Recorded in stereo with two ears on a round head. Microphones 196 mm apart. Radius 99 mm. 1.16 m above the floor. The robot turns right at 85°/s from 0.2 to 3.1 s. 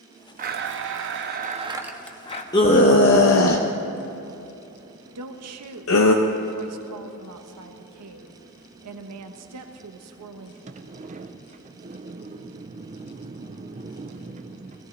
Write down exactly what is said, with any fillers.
Don't shoot. A voice called from outside the cave, and a man stepped through the swirling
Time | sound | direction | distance
0.4 | a blender | 135° right | 0.7 m
2.5 | a scream | 15° left (ahead or behind) | 0.7 m
5.2 | a woman speaking | 85° right | 1.1 m
10.7 | a sliding door | 35° right (ahead or behind) | 0.6 m